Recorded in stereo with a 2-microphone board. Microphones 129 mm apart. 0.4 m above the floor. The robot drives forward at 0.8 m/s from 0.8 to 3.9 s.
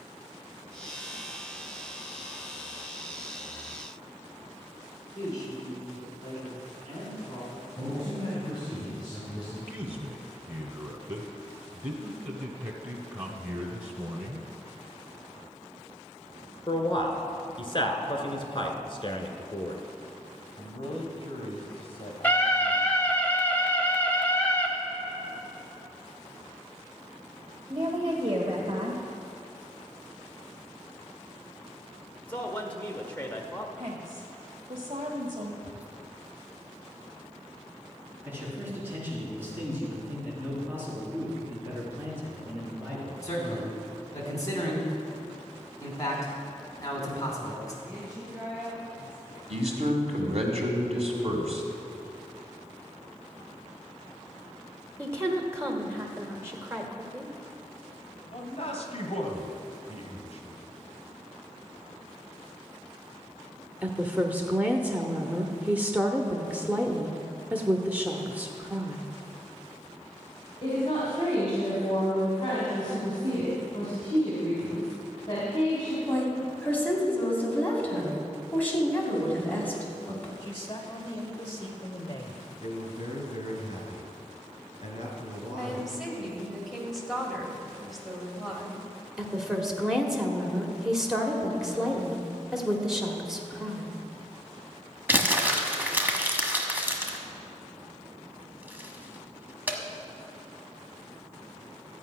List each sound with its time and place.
5.2 s a woman speaking: 30° left (ahead or behind), 4 m
7.8 s a man speaking: 35° left (ahead or behind), 3 m
9.7 s a man speaking: 35° right (ahead or behind), 1.1 m
16.7 s a man speaking: 40° left (ahead or behind), 1.5 m
20.6 s a man speaking: 45° left (ahead or behind), 1.9 m
22.2 s a scream: 15° left (ahead or behind), 1.8 m
27.7 s a woman speaking: 45° right (ahead or behind), 1.6 m
32.2 s a man speaking: 10° left (ahead or behind), 1.6 m
33.8 s a woman speaking: 60° right (ahead or behind), 1.6 m
35.6 s whispering: 10° right (ahead or behind), 0.8 m
38.2 s a man speaking: 15° right (ahead or behind), 4 m
43.2 s a man speaking: 30° left (ahead or behind), 3 m
47.8 s a woman speaking: 10° right (ahead or behind), 2.5 m
49.5 s a man speaking: 55° right (ahead or behind), 1.7 m
55.0 s a woman speaking: 20° right (ahead or behind), 1.4 m
58.3 s a man speaking: 50° left (ahead or behind), 2.0 m
63.8 s a woman speaking: 10° right (ahead or behind), 0.8 m
70.6 s a woman speaking: 40° left (ahead or behind), 2.5 m
76.1 s a woman speaking: 15° left (ahead or behind), 3 m
80.4 s a man speaking: 30° left (ahead or behind), 1.6 m
82.6 s a man speaking: 65° left (ahead or behind), 2.5 m
85.6 s a woman speaking: centre (ahead or behind), 2 m
89.2 s a woman speaking: 5° right (ahead or behind), 1.5 m
95.1 s crumpling: 15° right (ahead or behind), 1.2 m